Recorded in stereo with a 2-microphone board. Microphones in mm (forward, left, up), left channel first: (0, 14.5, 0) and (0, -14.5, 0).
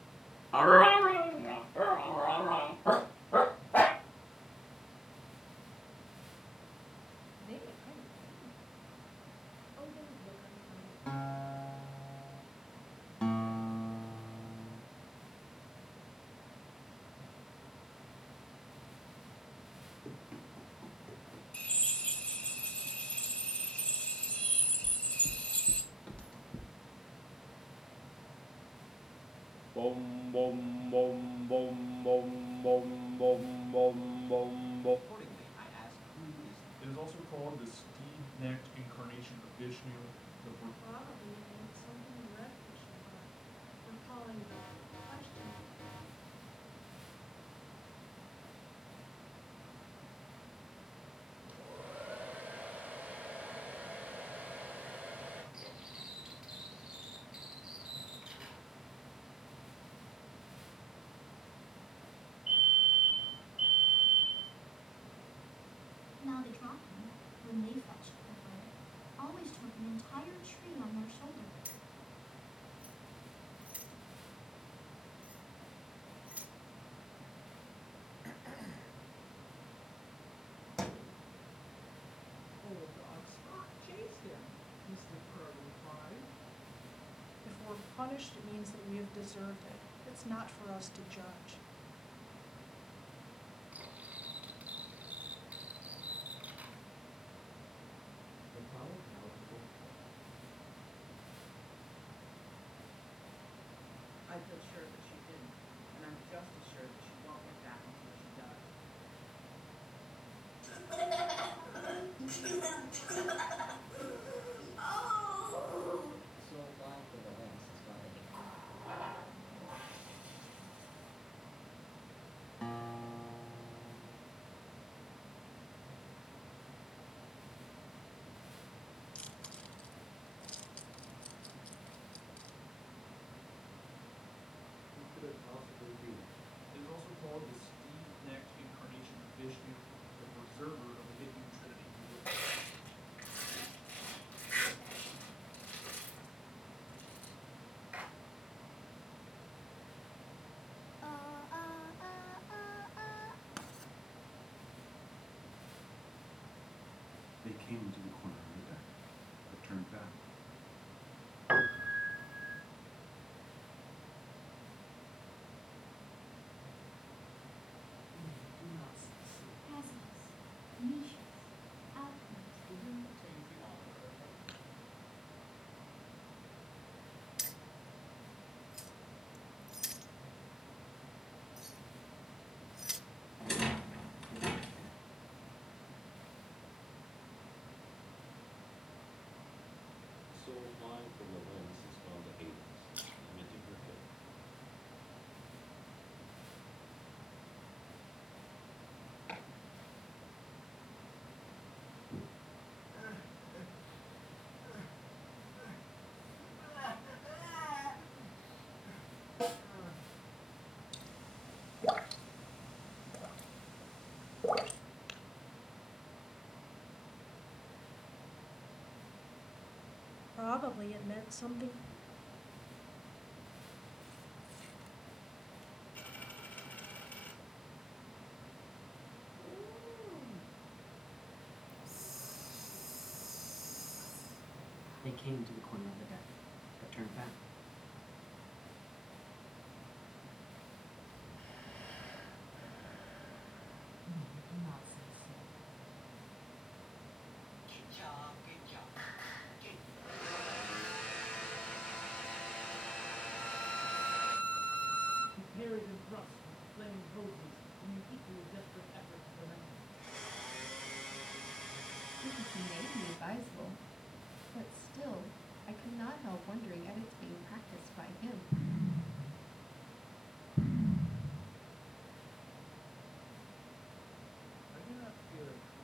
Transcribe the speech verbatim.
Boom, boom, boom, boom, boom, boom, boom, boom, boom, boom. Accordingly, I asked who is. It is also called the steed-necked incarnation of Vishnu. The probably it's something you read Vishnu, but we're calling the question. Now the Draken, when they fetched the bird, always took an entire tree on their shoulder. Old dog Spot chased him, Mister Crow replied. If we're punished, it means that we have deserved it. It's not for us to judge. I feel sure that she didn't, and I'm just as sure that she won't get back until she does. So glad for the rest is what I It is also called the steed-necked incarnation of Vishnu, the preserver of the Hindu Trinity. Uh, uh, uh, uh, uh. They came into the corner of the deck, but turned back. Soul flying from the winds has gone to Hades, emitting her hip. Probably it meant something. They came to the corner of the deck, but turned back. Not so soon. Good job, good job. Parried and thrust with flaming hoses in an equally desperate effort to prevent him. Efficiency may be advisable, but still, I could not help wondering at its being practiced by him. I do not fear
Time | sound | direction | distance
0.5 | a dog barking | 15° left (ahead or behind) | 0.6 m
7.4 | a woman speaking | 25° right (ahead or behind) | 1.4 m
11.1 | a guitar | 35° left (ahead or behind) | 1.7 m
13.2 | a guitar | 30° left (ahead or behind) | 0.6 m
20.1 | running footsteps | 45° right (ahead or behind) | 5.5 m
21.5 | a drill | 45° left (ahead or behind) | 1.7 m
24.8 | footsteps | 15° left (ahead or behind) | 3.5 m
29.8 | singing | 55° right (ahead or behind) | 1.2 m
35.1 | a man speaking | 45° left (ahead or behind) | 1.9 m
36.8 | a man speaking | 10° left (ahead or behind) | 1.3 m
40.8 | a woman speaking | 60° left (ahead or behind) | 3.5 m
44.5 | an alarm | 65° left (ahead or behind) | 3.5 m
51.5 | a hair dryer | 60° right (ahead or behind) | 3 m
55.5 | cutlery clinking | 20° right (ahead or behind) | 3.5 m
62.5 | a fire alarm | 10° right (ahead or behind) | 5 m
66.2 | a woman speaking | 50° left (ahead or behind) | 3 m
71.7 | keys jangling | 55° right (ahead or behind) | 1.3 m
78.2 | throat clearing | 5° right (ahead or behind) | 0.9 m
80.8 | a thud | 10° left (ahead or behind) | 1.8 m
82.6 | a woman speaking | 55° left (ahead or behind) | 2 m
87.5 | a woman speaking | 10° right (ahead or behind) | 0.9 m
93.7 | cutlery clinking | 65° right (ahead or behind) | 1.3 m
98.5 | a man speaking | 55° right (ahead or behind) | 2 m
104.3 | a woman speaking | 35° right (ahead or behind) | 3.5 m
110.6 | laughter | 30° left (ahead or behind) | 1.8 m
116.4 | a man speaking | 30° left (ahead or behind) | 4 m
118.3 | a running tap | 40° right (ahead or behind) | 5.5 m
122.6 | a guitar | 30° left (ahead or behind) | 0.6 m
129.2 | chewing | 45° left (ahead or behind) | 1.0 m
134.9 | a man speaking | 45° right (ahead or behind) | 4 m
136.7 | a man speaking | 15° right (ahead or behind) | 3.5 m
142.2 | crushing | 80° left | 5 m
147.9 | a clap | 55° right (ahead or behind) | 4 m
151.0 | singing | 65° left (ahead or behind) | 0.6 m
153.6 | writing | 15° left (ahead or behind) | 1.2 m
157.4 | a man speaking | 25° right (ahead or behind) | 3 m
161.5 | a piano | 60° right (ahead or behind) | 1.5 m
168.1 | a woman speaking | 45° left (ahead or behind) | 4.5 m
169.7 | a woman speaking | 35° right (ahead or behind) | 3 m
172.7 | a man speaking | 35° left (ahead or behind) | 4.5 m
174.5 | tapping | 65° right (ahead or behind) | 3 m
177.4 | keys jangling | 15° right (ahead or behind) | 0.6 m
183.4 | a rattle | 5° left (ahead or behind) | 4.5 m
190.3 | a man speaking | 25° right (ahead or behind) | 6.5 m
192.9 | a splash | 60° right (ahead or behind) | 3.5 m
199.3 | chopping | 70° left (ahead or behind) | 5.5 m
202.9 | crying | 75° left (ahead or behind) | 5 m
209.4 | a snare drum | 10° left (ahead or behind) | 4 m
210.9 | a pop | 25° left (ahead or behind) | 1.3 m
215.1 | tapping | 10° left (ahead or behind) | 1.6 m
220.4 | a woman speaking | 5° left (ahead or behind) | 0.9 m
221.8 | tearing paper | 5° left (ahead or behind) | 1.4 m
225.9 | a dropped coin | 75° left (ahead or behind) | 1.1 m
229.4 | a cat meowing | 5° right (ahead or behind) | 3 m
231.7 | a hiss | 10° right (ahead or behind) | 1.2 m
235.0 | a man speaking | 40° left (ahead or behind) | 2 m
241.0 | breathing | 75° left (ahead or behind) | 6.5 m
244.1 | a woman speaking | 60° right (ahead or behind) | 2 m
247.7 | singing | 80° left | 6.5 m
250.0 | a blender | 45° left (ahead or behind) | 4 m
253.4 | a violin | 40° left (ahead or behind) | 4 m
255.4 | a man speaking | 60° left (ahead or behind) | 2.5 m
259.9 | a blender | 25° left (ahead or behind) | 3 m
262.2 | a woman speaking | 35° left (ahead or behind) | 2.0 m
268.5 | an explosion | 65° left (ahead or behind) | 1.2 m
274.7 | a man speaking | 40° left (ahead or behind) | 1.2 m